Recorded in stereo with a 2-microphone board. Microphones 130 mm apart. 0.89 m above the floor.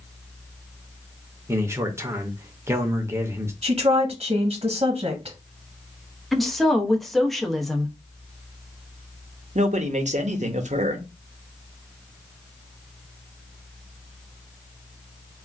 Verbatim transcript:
In a short time, Gelimer gave him... She tried to change the subject. And so with socialism. Nobody makes anything of her.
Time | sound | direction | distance
1.5 | a man speaking | 20° right (ahead or behind) | 0.6 m
3.6 | a woman speaking | 45° right (ahead or behind) | 1.2 m
6.3 | a woman speaking | centre (ahead or behind) | 0.7 m
9.6 | a man speaking | 65° right (ahead or behind) | 0.7 m